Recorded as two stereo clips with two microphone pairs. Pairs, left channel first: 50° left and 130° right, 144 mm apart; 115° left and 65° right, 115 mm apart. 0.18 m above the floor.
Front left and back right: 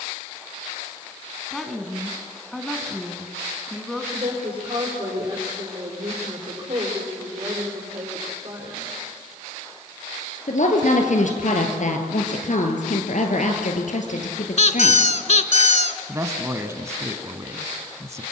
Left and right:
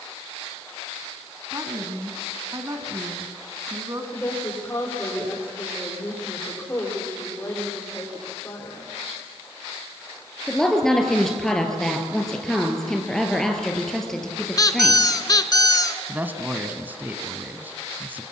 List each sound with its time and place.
1.5 s a woman speaking: 35° right, 1.8 m
4.1 s a woman speaking: straight behind, 7 m
10.5 s a woman speaking: 30° left, 3 m
14.6 s a squeak: 65° left, 0.9 m
16.1 s a man speaking: 110° right, 1.2 m